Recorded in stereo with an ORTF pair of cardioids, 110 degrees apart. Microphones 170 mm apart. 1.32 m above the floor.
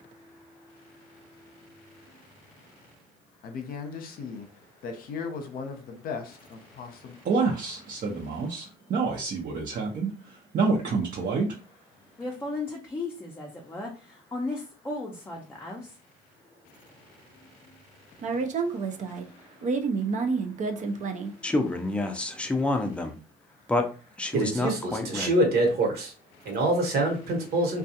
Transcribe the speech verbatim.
I began to see that here was one of the best of possible... Alas, said the mouse, now I see what has happened. Now it comes to light. We have fallen to pieces, as it were, on this old side of the house. My rich uncle has died, leaving me money and goods in plenty. Children, yes, she wanted them, but she was not quite ready. It is useless to shoe a dead horse. In all the sound principles and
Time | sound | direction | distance
3.4 | a man speaking | 60° left | 0.7 m
7.2 | a man speaking | 55° right | 0.6 m
12.2 | a woman speaking | 15° left | 0.6 m
18.2 | a woman speaking | 45° right | 0.5 m
21.4 | a man speaking | 5° left | 0.5 m
24.3 | a man speaking | 65° right | 1.2 m